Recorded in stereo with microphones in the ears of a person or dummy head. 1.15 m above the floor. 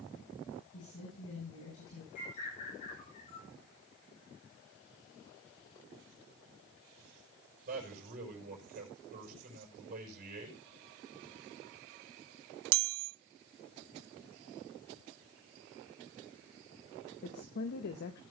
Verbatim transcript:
That is really what kept Thurston at the Lazy Eight. It's splendid as extra.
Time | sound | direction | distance
0.7 | a woman speaking | 85° left | 8 m
2.1 | a bird | 45° left (ahead or behind) | 7.5 m
7.7 | a man speaking | 50° right (ahead or behind) | 6.5 m
12.7 | a chime | 60° right (ahead or behind) | 0.6 m
17.2 | a woman speaking | 55° left (ahead or behind) | 0.9 m